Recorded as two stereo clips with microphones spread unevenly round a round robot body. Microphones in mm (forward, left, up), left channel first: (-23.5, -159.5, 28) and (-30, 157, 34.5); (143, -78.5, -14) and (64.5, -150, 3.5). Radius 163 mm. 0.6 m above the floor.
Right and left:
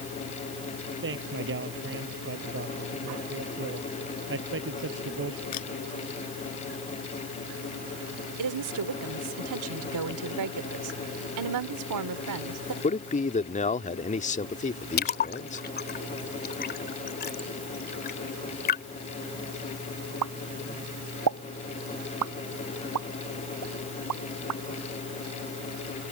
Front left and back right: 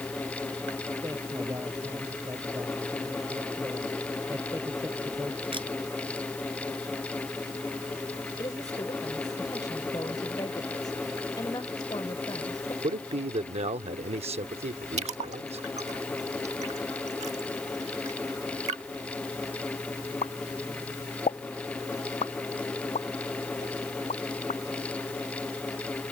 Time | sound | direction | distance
1.0 | a man speaking | 145° left | ?
5.5 | a camera shutter | 105° right | ?
8.4 | a woman speaking | 105° left | ?
12.8 | a man speaking | 150° right | ?
15.0 | a splash | 150° right | ?
20.2 | a pop | 50° left | ?